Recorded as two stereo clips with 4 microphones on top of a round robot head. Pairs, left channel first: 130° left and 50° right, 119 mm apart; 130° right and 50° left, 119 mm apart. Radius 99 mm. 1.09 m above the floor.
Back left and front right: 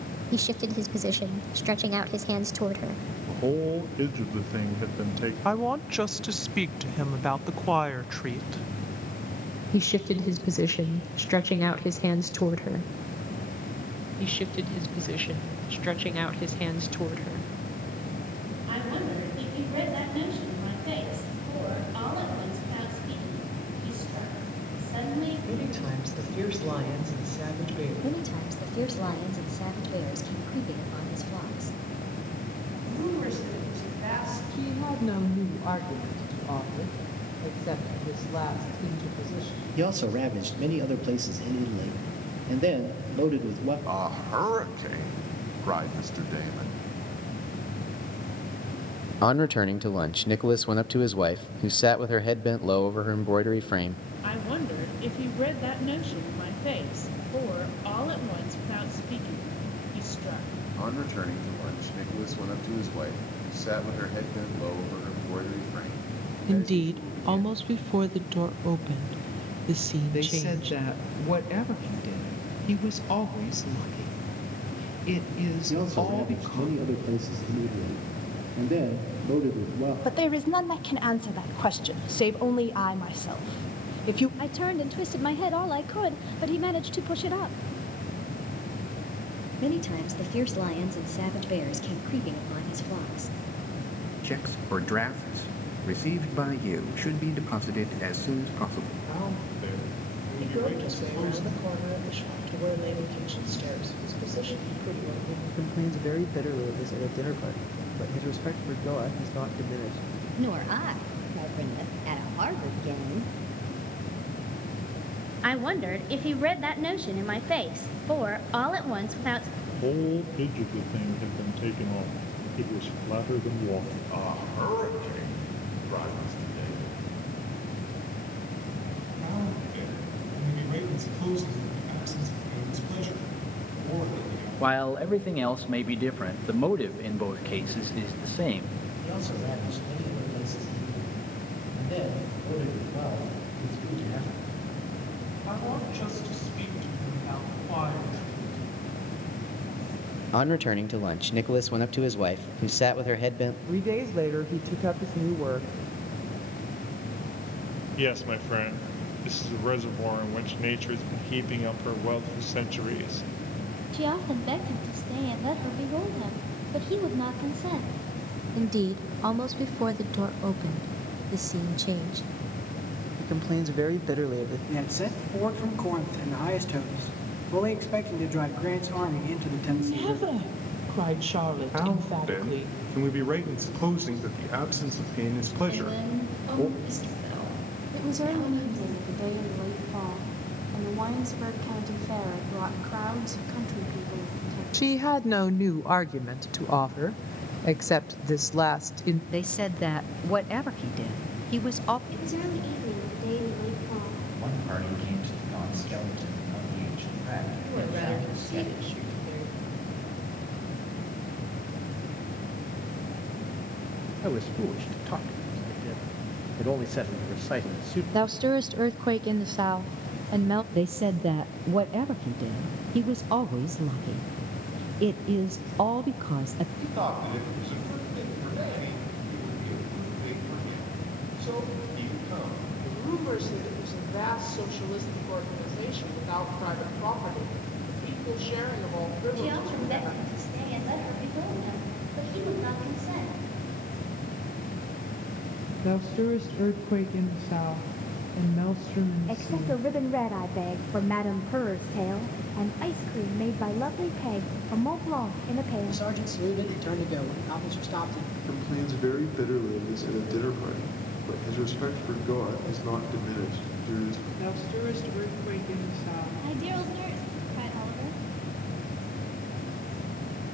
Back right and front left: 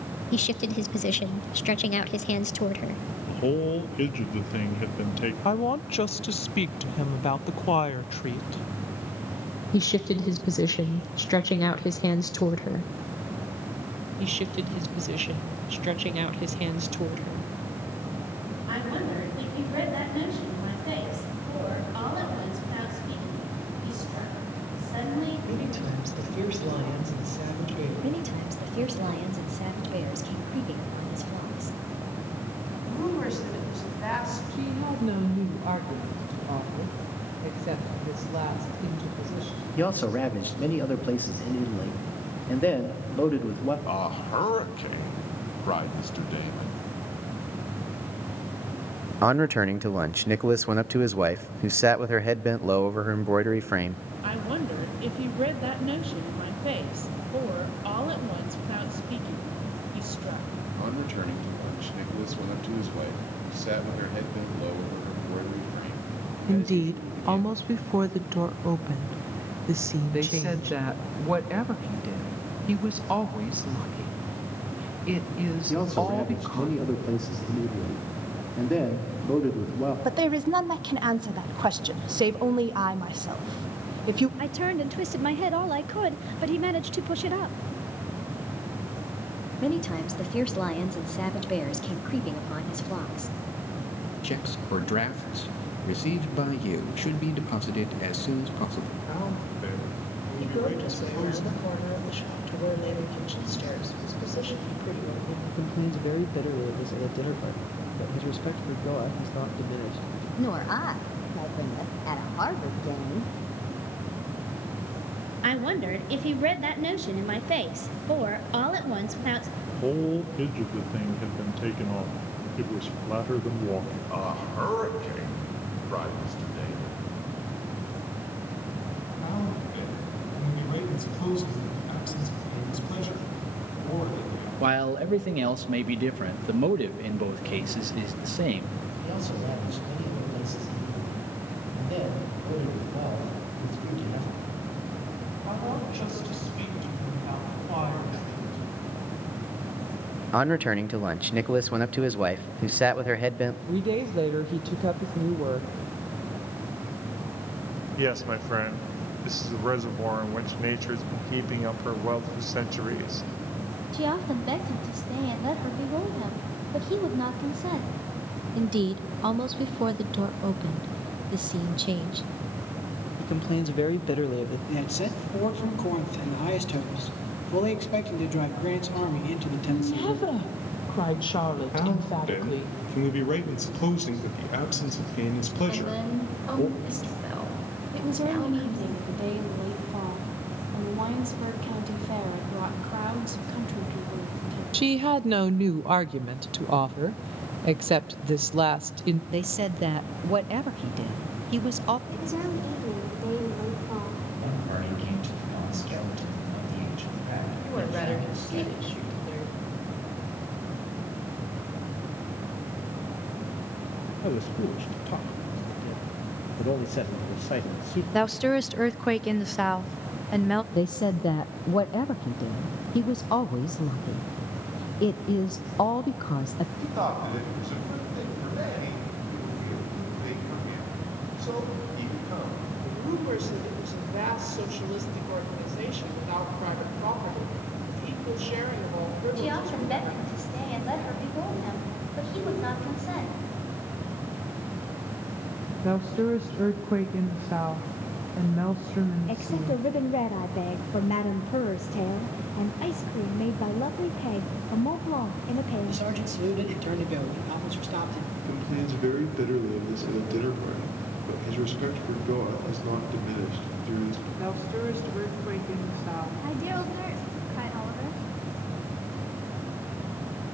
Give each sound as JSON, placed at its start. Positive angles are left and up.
{"t": 0.3, "sound": "a woman speaking", "azimuth_deg": -115, "distance_m": 0.9}
{"t": 3.3, "sound": "a man speaking", "azimuth_deg": -115, "distance_m": 1.1}
{"t": 5.5, "sound": "a woman speaking", "azimuth_deg": -135, "distance_m": 0.5}
{"t": 9.7, "sound": "a woman speaking", "azimuth_deg": -175, "distance_m": 0.8}
{"t": 14.2, "sound": "a woman speaking", "azimuth_deg": 50, "distance_m": 1.1}
{"t": 18.7, "sound": "a woman speaking", "azimuth_deg": -5, "distance_m": 9.5}
{"t": 25.5, "sound": "a woman speaking", "azimuth_deg": 30, "distance_m": 5.5}
{"t": 28.0, "sound": "a woman speaking", "azimuth_deg": 70, "distance_m": 2.5}
{"t": 32.8, "sound": "a woman speaking", "azimuth_deg": -35, "distance_m": 7.0}
{"t": 34.5, "sound": "a woman speaking", "azimuth_deg": 75, "distance_m": 1.9}
{"t": 39.8, "sound": "a man speaking", "azimuth_deg": -50, "distance_m": 2.0}
{"t": 43.9, "sound": "a man speaking", "azimuth_deg": -100, "distance_m": 1.3}
{"t": 49.2, "sound": "a man speaking", "azimuth_deg": 110, "distance_m": 0.7}
{"t": 54.2, "sound": "a woman speaking", "azimuth_deg": 90, "distance_m": 2.5}
{"t": 60.8, "sound": "a man speaking", "azimuth_deg": 65, "distance_m": 2.5}
{"t": 66.5, "sound": "a woman speaking", "azimuth_deg": -15, "distance_m": 0.6}
{"t": 70.1, "sound": "a woman speaking", "azimuth_deg": 130, "distance_m": 1.6}
{"t": 75.7, "sound": "a man speaking", "azimuth_deg": -45, "distance_m": 2.0}
{"t": 80.0, "sound": "a woman speaking", "azimuth_deg": 95, "distance_m": 1.0}
{"t": 84.4, "sound": "a woman speaking", "azimuth_deg": 80, "distance_m": 0.5}
{"t": 89.6, "sound": "a woman speaking", "azimuth_deg": 150, "distance_m": 2.0}
{"t": 94.2, "sound": "a man speaking", "azimuth_deg": -160, "distance_m": 1.4}
{"t": 99.1, "sound": "a man speaking", "azimuth_deg": 170, "distance_m": 4.0}
{"t": 100.4, "sound": "a woman speaking", "azimuth_deg": -90, "distance_m": 4.5}
{"t": 105.5, "sound": "a man speaking", "azimuth_deg": -170, "distance_m": 0.8}
{"t": 110.4, "sound": "a woman speaking", "azimuth_deg": -65, "distance_m": 1.2}
{"t": 115.4, "sound": "a woman speaking", "azimuth_deg": 30, "distance_m": 1.3}
{"t": 119.7, "sound": "a man speaking", "azimuth_deg": 140, "distance_m": 0.9}
{"t": 124.1, "sound": "a man speaking", "azimuth_deg": 140, "distance_m": 6.5}
{"t": 129.2, "sound": "a man speaking", "azimuth_deg": -80, "distance_m": 6.5}
{"t": 134.6, "sound": "a man speaking", "azimuth_deg": 50, "distance_m": 0.9}
{"t": 139.0, "sound": "a man speaking", "azimuth_deg": 90, "distance_m": 7.5}
{"t": 145.5, "sound": "a woman speaking", "azimuth_deg": 95, "distance_m": 9.0}
{"t": 150.3, "sound": "a man speaking", "azimuth_deg": 130, "distance_m": 0.9}
{"t": 153.7, "sound": "a woman speaking", "azimuth_deg": 15, "distance_m": 1.2}
{"t": 158.0, "sound": "a man speaking", "azimuth_deg": 110, "distance_m": 1.2}
{"t": 163.9, "sound": "a woman speaking", "azimuth_deg": -5, "distance_m": 2.0}
{"t": 168.6, "sound": "a woman speaking", "azimuth_deg": 5, "distance_m": 1.0}
{"t": 173.2, "sound": "a man speaking", "azimuth_deg": -100, "distance_m": 0.8}
{"t": 174.7, "sound": "a man speaking", "azimuth_deg": -160, "distance_m": 2.5}
{"t": 179.7, "sound": "a woman speaking", "azimuth_deg": -80, "distance_m": 1.9}
{"t": 181.7, "sound": "a man speaking", "azimuth_deg": -125, "distance_m": 2.0}
{"t": 185.7, "sound": "a woman speaking", "azimuth_deg": -30, "distance_m": 4.5}
{"t": 187.9, "sound": "a woman speaking", "azimuth_deg": 10, "distance_m": 2.0}
{"t": 194.7, "sound": "a woman speaking", "azimuth_deg": 70, "distance_m": 0.6}
{"t": 199.3, "sound": "a woman speaking", "azimuth_deg": 50, "distance_m": 0.6}
{"t": 202.1, "sound": "a woman speaking", "azimuth_deg": 120, "distance_m": 4.0}
{"t": 204.4, "sound": "a man speaking", "azimuth_deg": 25, "distance_m": 8.0}
{"t": 207.6, "sound": "a woman speaking", "azimuth_deg": -45, "distance_m": 4.0}
{"t": 214.2, "sound": "a man speaking", "azimuth_deg": -145, "distance_m": 1.1}
{"t": 218.1, "sound": "a woman speaking", "azimuth_deg": -35, "distance_m": 0.6}
{"t": 220.7, "sound": "a woman speaking", "azimuth_deg": -80, "distance_m": 0.6}
{"t": 226.8, "sound": "a man speaking", "azimuth_deg": -5, "distance_m": 7.0}
{"t": 232.8, "sound": "a woman speaking", "azimuth_deg": 80, "distance_m": 4.5}
{"t": 239.4, "sound": "a woman speaking", "azimuth_deg": -45, "distance_m": 7.5}
{"t": 245.8, "sound": "a woman speaking", "azimuth_deg": 125, "distance_m": 1.3}
{"t": 249.3, "sound": "a woman speaking", "azimuth_deg": -155, "distance_m": 1.0}
{"t": 255.9, "sound": "a man speaking", "azimuth_deg": 70, "distance_m": 3.0}
{"t": 258.4, "sound": "a man speaking", "azimuth_deg": 70, "distance_m": 3.5}
{"t": 264.4, "sound": "a woman speaking", "azimuth_deg": 125, "distance_m": 3.5}
{"t": 266.4, "sound": "a woman speaking", "azimuth_deg": -20, "distance_m": 2.0}